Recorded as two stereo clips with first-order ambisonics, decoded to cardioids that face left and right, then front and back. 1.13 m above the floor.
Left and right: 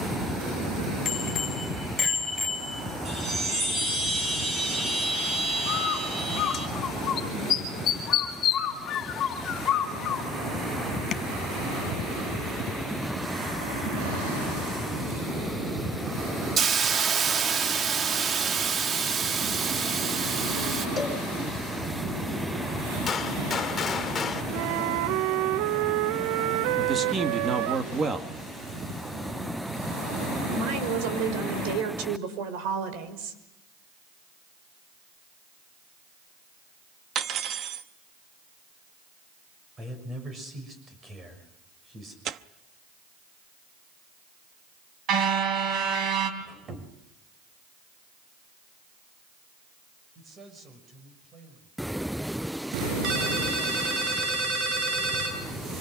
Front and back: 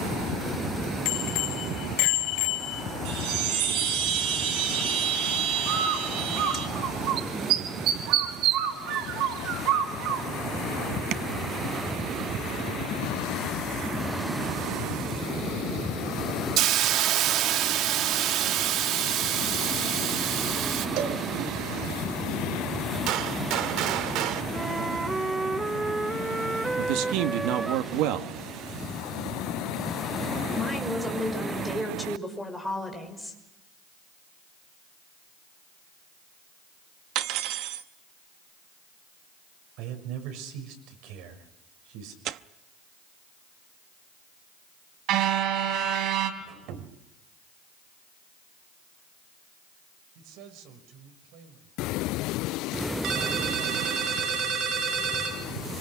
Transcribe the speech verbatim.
The scheme did not work well. Mine was only done a day or two before the holidays. I had never ceased to care. She's... He says so to me plainly.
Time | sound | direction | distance
1.1 | a bicycle bell | 25° left | 3.5 m
3.0 | a chime | 160° right | 8 m
5.7 | a bird | 145° left | 2.5 m
11.1 | tapping | 145° left | 0.8 m
16.6 | a hiss | 150° right | 0.8 m
21.0 | a cowbell | 155° left | 6 m
23.1 | a gunshot | 155° left | 1.4 m
24.5 | a flute | 100° right | 0.5 m
26.8 | a man speaking | 160° right | 2.0 m
30.5 | a woman speaking | 90° right | 5.5 m
37.1 | cutlery clinking | 145° right | 1.0 m
39.8 | a man speaking | 160° right | 6.5 m
42.2 | tearing paper | 140° right | 0.7 m
45.1 | a car horn | 140° right | 3.5 m
46.4 | a squeak | 155° right | 2.5 m
50.1 | a man speaking | 155° right | 5 m
53.0 | a ringtone | 130° right | 8 m